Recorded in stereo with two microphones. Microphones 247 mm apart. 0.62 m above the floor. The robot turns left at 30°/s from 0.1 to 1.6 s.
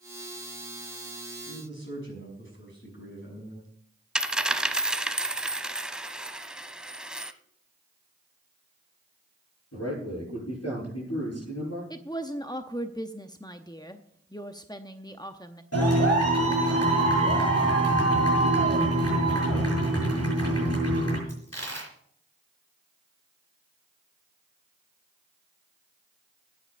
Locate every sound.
1.5 s a man speaking: 45° left (ahead or behind), 6 m; by 3.7 s 50° left (ahead or behind), 6 m
4.2 s a dropped coin: 5° right (ahead or behind), 0.6 m
9.7 s a man speaking: 85° left, 8.5 m
11.9 s a woman speaking: 15° left (ahead or behind), 0.7 m
15.7 s a clap: 80° left, 7.5 m
21.3 s a dropped coin: 85° left, 3.5 m